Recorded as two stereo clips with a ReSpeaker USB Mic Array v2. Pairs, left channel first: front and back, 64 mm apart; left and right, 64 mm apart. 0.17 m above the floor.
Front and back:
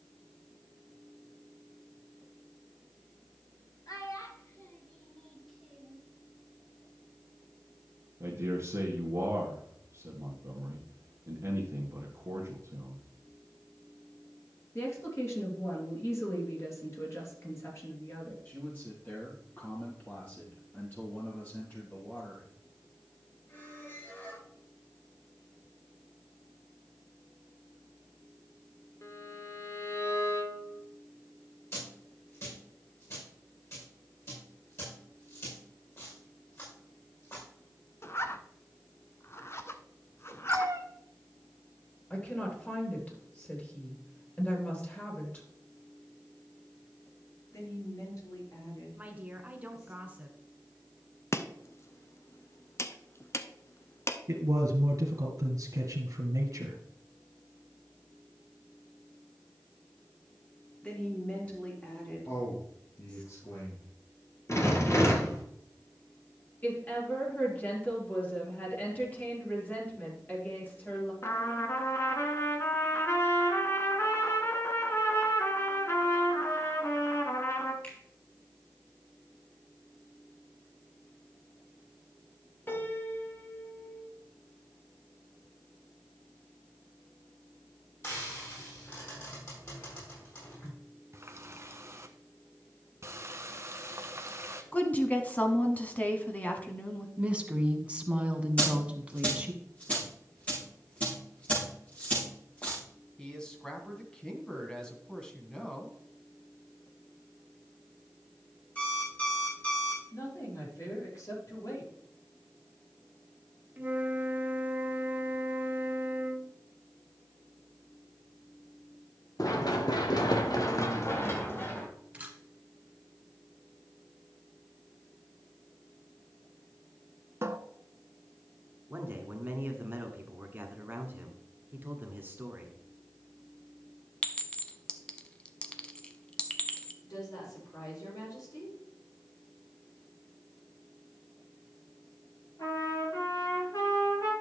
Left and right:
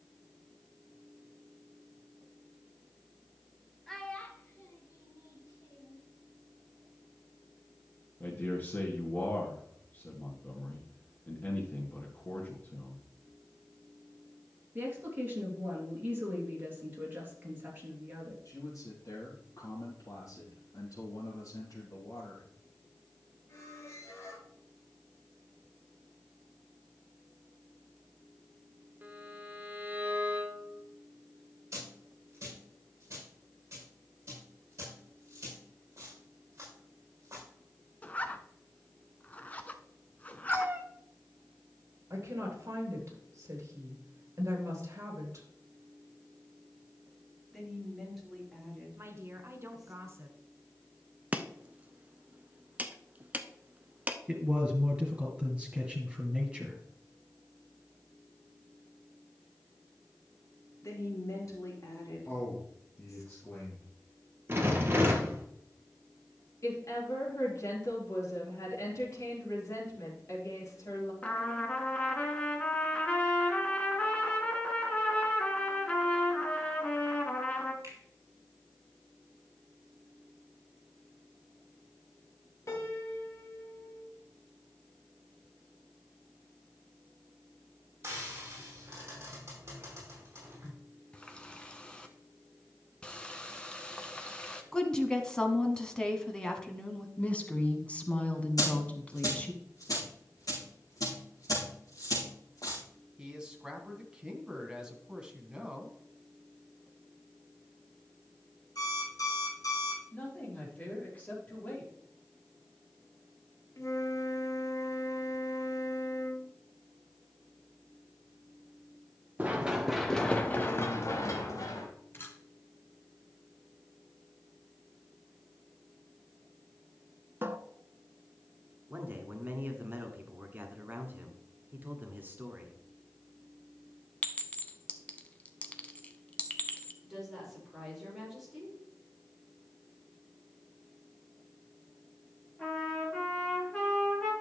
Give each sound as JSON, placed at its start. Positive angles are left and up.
{"t": 3.9, "sound": "a child speaking", "azimuth_deg": 5, "distance_m": 1.8}
{"t": 8.2, "sound": "a man speaking", "azimuth_deg": 145, "distance_m": 2.0}
{"t": 14.8, "sound": "a woman speaking", "azimuth_deg": -35, "distance_m": 3.0}
{"t": 18.4, "sound": "a man speaking", "azimuth_deg": 65, "distance_m": 4.5}
{"t": 23.5, "sound": "a squeak", "azimuth_deg": 55, "distance_m": 2.0}
{"t": 29.0, "sound": "a violin", "azimuth_deg": -30, "distance_m": 0.9}
{"t": 31.7, "sound": "a dropped coin", "azimuth_deg": -45, "distance_m": 5.0}
{"t": 38.0, "sound": "a zipper", "azimuth_deg": 30, "distance_m": 0.7}
{"t": 40.5, "sound": "a cat meowing", "azimuth_deg": -145, "distance_m": 1.1}
{"t": 42.1, "sound": "a woman speaking", "azimuth_deg": -55, "distance_m": 3.0}
{"t": 47.5, "sound": "a woman speaking", "azimuth_deg": -5, "distance_m": 3.5}
{"t": 49.0, "sound": "a woman speaking", "azimuth_deg": -120, "distance_m": 1.5}
{"t": 51.3, "sound": "chopping", "azimuth_deg": -30, "distance_m": 0.6}
{"t": 54.3, "sound": "a man speaking", "azimuth_deg": -165, "distance_m": 1.9}
{"t": 60.8, "sound": "a woman speaking", "azimuth_deg": 70, "distance_m": 3.5}
{"t": 62.2, "sound": "a man speaking", "azimuth_deg": 25, "distance_m": 2.5}
{"t": 64.5, "sound": "a rattle", "azimuth_deg": -40, "distance_m": 1.6}
{"t": 66.6, "sound": "a woman speaking", "azimuth_deg": 65, "distance_m": 4.0}
{"t": 71.2, "sound": "a trumpet", "azimuth_deg": 25, "distance_m": 1.3}
{"t": 77.8, "sound": "a finger snap", "azimuth_deg": -55, "distance_m": 4.0}
{"t": 82.7, "sound": "a piano", "azimuth_deg": 55, "distance_m": 2.5}
{"t": 88.0, "sound": "frying", "azimuth_deg": -40, "distance_m": 4.5}
{"t": 91.1, "sound": "a running tap", "azimuth_deg": 160, "distance_m": 0.9}
{"t": 94.7, "sound": "a woman speaking", "azimuth_deg": 25, "distance_m": 1.1}
{"t": 97.2, "sound": "a woman speaking", "azimuth_deg": 130, "distance_m": 1.1}
{"t": 98.6, "sound": "a dropped coin", "azimuth_deg": 70, "distance_m": 4.0}
{"t": 103.2, "sound": "a man speaking", "azimuth_deg": -40, "distance_m": 1.4}
{"t": 108.8, "sound": "an alarm clock", "azimuth_deg": 70, "distance_m": 3.0}
{"t": 110.1, "sound": "a man speaking", "azimuth_deg": 25, "distance_m": 4.5}
{"t": 113.8, "sound": "a flute", "azimuth_deg": 120, "distance_m": 0.6}
{"t": 119.4, "sound": "running footsteps", "azimuth_deg": -25, "distance_m": 1.4}
{"t": 122.1, "sound": "a camera shutter", "azimuth_deg": 120, "distance_m": 1.2}
{"t": 127.4, "sound": "a cupboard door", "azimuth_deg": -135, "distance_m": 0.6}
{"t": 128.9, "sound": "a man speaking", "azimuth_deg": -135, "distance_m": 1.3}
{"t": 134.2, "sound": "a clink", "azimuth_deg": 50, "distance_m": 0.7}
{"t": 137.0, "sound": "a woman speaking", "azimuth_deg": -5, "distance_m": 5.5}
{"t": 142.6, "sound": "a trumpet", "azimuth_deg": 15, "distance_m": 4.0}